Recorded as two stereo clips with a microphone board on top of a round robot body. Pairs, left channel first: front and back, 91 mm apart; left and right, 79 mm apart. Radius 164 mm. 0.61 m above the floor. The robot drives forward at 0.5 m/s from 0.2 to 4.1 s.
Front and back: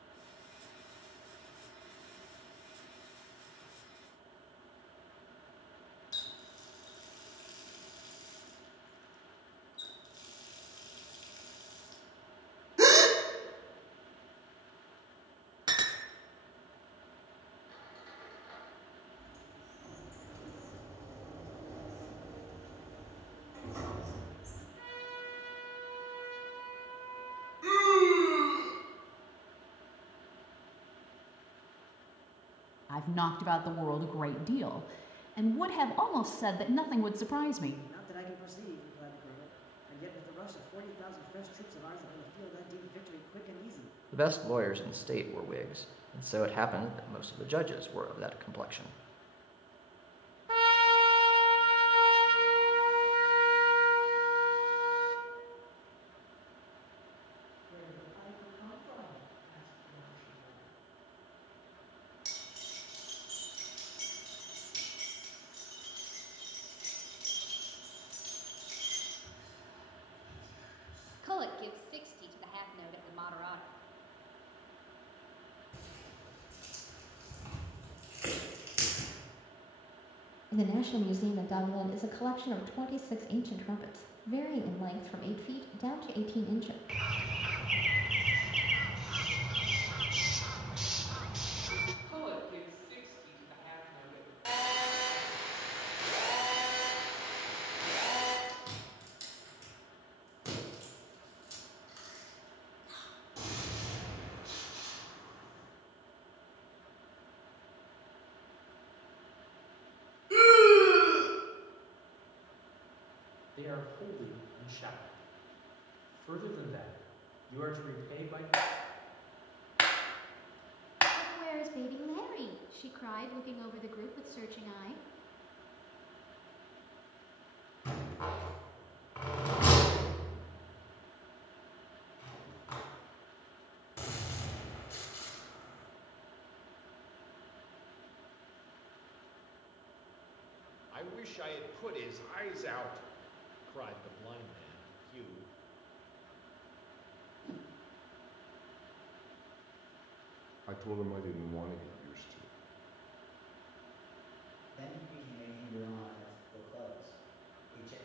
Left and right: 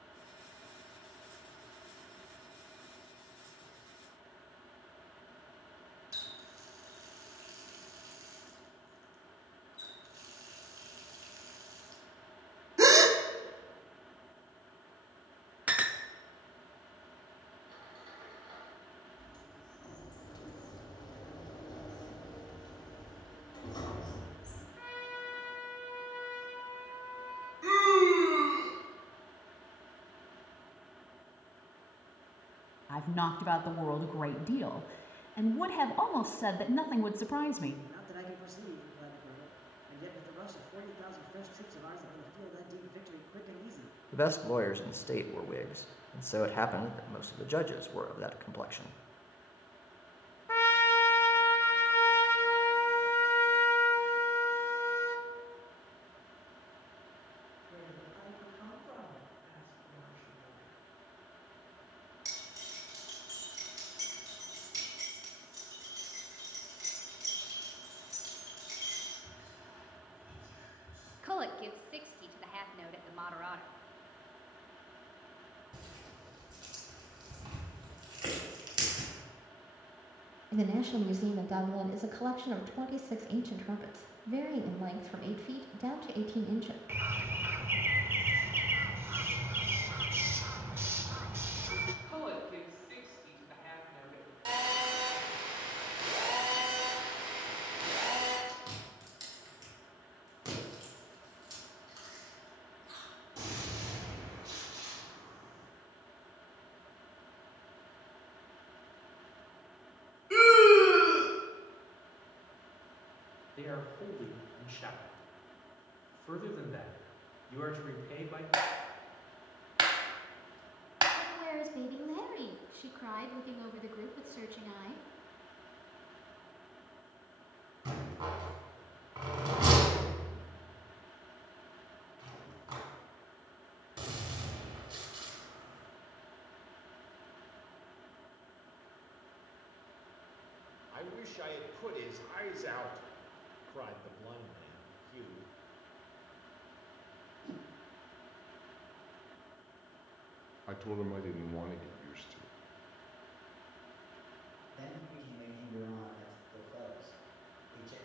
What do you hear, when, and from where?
6.1 s a running tap: 50° right, 1.0 m
12.8 s a gasp: 130° right, 0.7 m
15.7 s a clink: 160° right, 0.7 m
17.7 s a squeak: 80° right, 3.5 m
19.2 s a sliding door: 120° left, 1.1 m
24.8 s a trumpet: 160° right, 0.7 m
27.6 s a scream: 125° right, 2 m
32.9 s a woman speaking: 50° left, 0.6 m
37.9 s a man speaking: 55° right, 1.3 m
44.1 s a man speaking: 120° left, 0.6 m
50.5 s a trumpet: 150° left, 0.6 m
57.7 s a woman speaking: 155° right, 3.5 m
62.2 s keys jangling: 135° right, 4 m
69.2 s whispering: 150° right, 1.7 m
71.2 s a woman speaking: 160° right, 0.9 m
75.7 s tearing paper: 115° right, 1.9 m
80.5 s a woman speaking: 55° right, 0.7 m
86.9 s a bird: 100° right, 0.8 m
92.0 s a woman speaking: 165° right, 3 m
94.5 s a phone buzzing: 100° right, 2 m
98.5 s chewing: 125° right, 3.5 m
103.4 s a gunshot: 125° right, 4 m
110.3 s a scream: 175° left, 3 m
113.6 s a man speaking: 160° left, 1.5 m
118.5 s a clap: 70° right, 1.2 m
121.2 s a woman speaking: 55° right, 1.2 m
127.8 s a rattle: 70° right, 1.5 m
134.0 s a gunshot: 65° right, 0.6 m
140.9 s a man speaking: 95° right, 1.3 m
147.4 s a whoosh: 105° right, 0.7 m
150.7 s a man speaking: 170° right, 0.7 m
154.7 s a man speaking: 70° right, 3.5 m